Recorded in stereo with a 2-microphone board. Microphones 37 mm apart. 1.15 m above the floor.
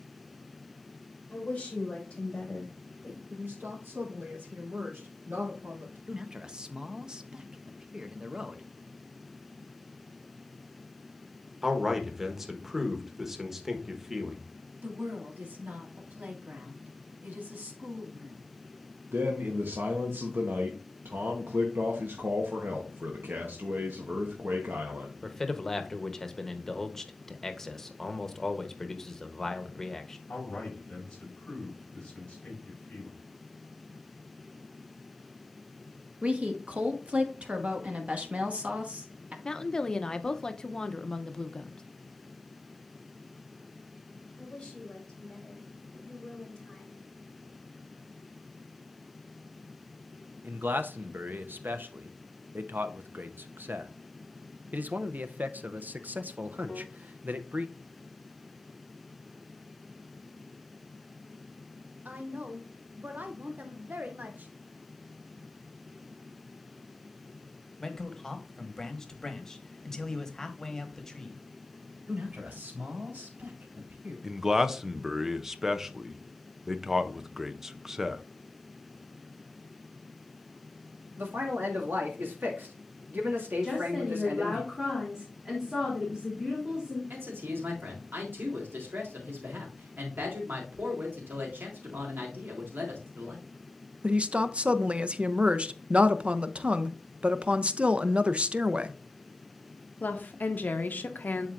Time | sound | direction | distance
1.3 | a woman speaking | 40° left (ahead or behind) | 5 m
3.3 | a woman speaking | 80° right | 3.5 m
6.1 | a man speaking | 20° right (ahead or behind) | 0.9 m
11.6 | a man speaking | 10° right (ahead or behind) | 1.3 m
14.8 | a woman speaking | 55° right (ahead or behind) | 2.5 m
19.1 | a man speaking | 85° right | 1.1 m
25.2 | a man speaking | 10° left (ahead or behind) | 1.0 m
30.3 | a man speaking | 30° left (ahead or behind) | 5.5 m
36.2 | a woman speaking | 40° right (ahead or behind) | 1.3 m
39.5 | a woman speaking | 20° left (ahead or behind) | 0.7 m
44.4 | a woman speaking | 25° left (ahead or behind) | 4.5 m
50.4 | a man speaking | 70° right (ahead or behind) | 0.8 m
54.7 | a man speaking | 55° right (ahead or behind) | 0.6 m
56.7 | a piano | 30° left (ahead or behind) | 5.5 m
62.0 | a woman speaking | 55° right (ahead or behind) | 0.7 m
67.8 | a man speaking | 15° left (ahead or behind) | 1.2 m
72.1 | a man speaking | 55° right (ahead or behind) | 3.5 m
74.2 | a man speaking | 10° right (ahead or behind) | 0.6 m
81.2 | a man speaking | 80° right | 2 m
83.6 | a woman speaking | 5° right (ahead or behind) | 3 m
87.1 | a man speaking | 80° right | 3 m
94.0 | a woman speaking | 35° right (ahead or behind) | 0.6 m
100.0 | a woman speaking | 60° left (ahead or behind) | 1.1 m